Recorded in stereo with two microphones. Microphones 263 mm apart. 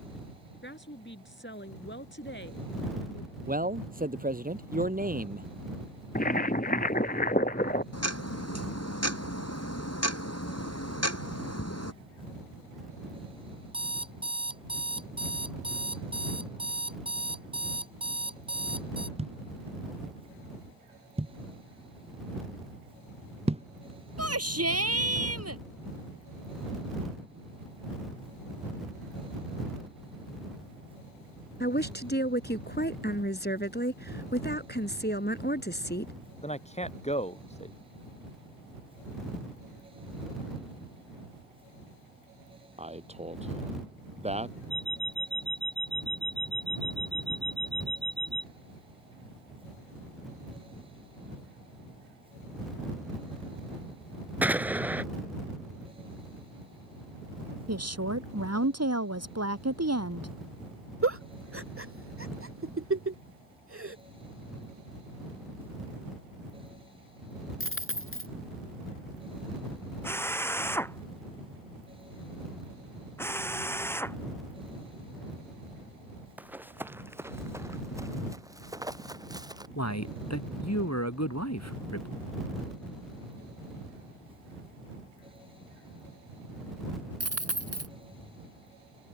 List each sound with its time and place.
0.6 s a woman speaking: 45° left (ahead or behind)
3.5 s a man speaking: 35° right (ahead or behind)
6.2 s boiling: 35° left (ahead or behind)
7.9 s ticking: 75° left (ahead or behind)
13.7 s an alarm clock: 20° right (ahead or behind)
19.2 s a thud: 25° right (ahead or behind)
24.2 s a shout: 70° right (ahead or behind)
31.6 s a woman speaking: 40° left (ahead or behind)
36.4 s a man speaking: 25° left (ahead or behind)
42.8 s a man speaking: 25° right (ahead or behind)
44.7 s an alarm clock: 5° left (ahead or behind)
54.4 s an explosion: 5° right (ahead or behind)
57.7 s a woman speaking: 75° right (ahead or behind)
61.0 s a giggle: 60° right (ahead or behind)
67.6 s a dropped coin: 55° left (ahead or behind)
70.0 s a drill: 10° left (ahead or behind)
76.4 s running footsteps: 5° right (ahead or behind); by 79.7 s 15° right (ahead or behind)
79.8 s a man speaking: 85° left
87.2 s a dropped coin: 65° right (ahead or behind)